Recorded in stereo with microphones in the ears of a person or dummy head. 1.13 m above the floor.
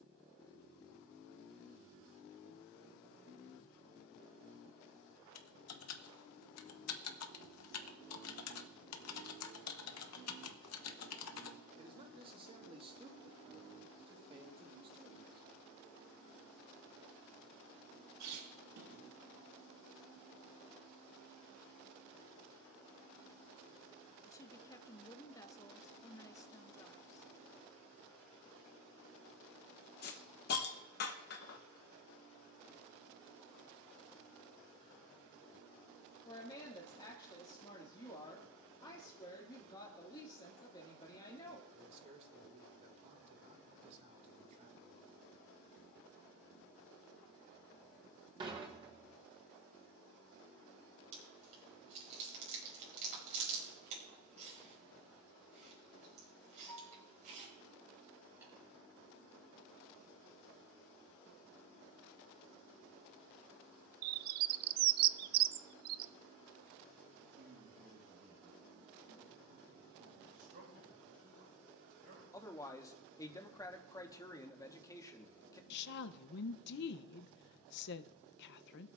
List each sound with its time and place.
5.3 s typing on a keyboard: 90° left, 0.8 m
11.8 s a man speaking: 30° right (ahead or behind), 1.6 m
18.2 s a squeak: 50° right (ahead or behind), 3.5 m
24.2 s a woman speaking: 20° left (ahead or behind), 1.0 m
30.0 s a hiss: 50° left (ahead or behind), 0.8 m
36.2 s a woman speaking: 25° left (ahead or behind), 1.7 m
41.7 s a man speaking: 35° right (ahead or behind), 1.9 m
48.4 s dishes clattering: 25° right (ahead or behind), 1.3 m
51.1 s chewing: 35° right (ahead or behind), 5.5 m
56.7 s a piano: 15° left (ahead or behind), 6.5 m
58.4 s tapping: 10° right (ahead or behind), 6 m
64.0 s a bird: 45° right (ahead or behind), 0.6 m
67.2 s a man speaking: 40° right (ahead or behind), 6.5 m
70.3 s a man speaking: 45° right (ahead or behind), 6.5 m
72.3 s a man speaking: 15° left (ahead or behind), 1.0 m
75.7 s a woman speaking: 55° left (ahead or behind), 0.5 m